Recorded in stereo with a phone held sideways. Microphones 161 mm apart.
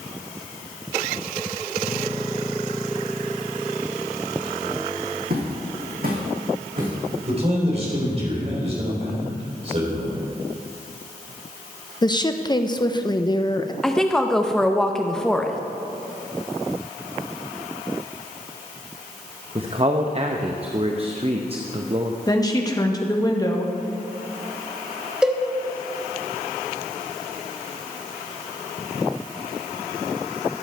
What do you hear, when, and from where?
5.3 s footsteps: 70° right (ahead or behind), 3 m; by 6.9 s 60° right (ahead or behind), 4 m
7.3 s a man speaking: 40° right (ahead or behind), 3.5 m
12.0 s a woman speaking: 25° left (ahead or behind), 0.6 m
13.8 s a woman speaking: 5° left (ahead or behind), 0.6 m
19.6 s a man speaking: 40° right (ahead or behind), 0.6 m
22.3 s a woman speaking: 20° left (ahead or behind), 1.1 m
25.2 s a cowbell: 5° right (ahead or behind), 1.1 m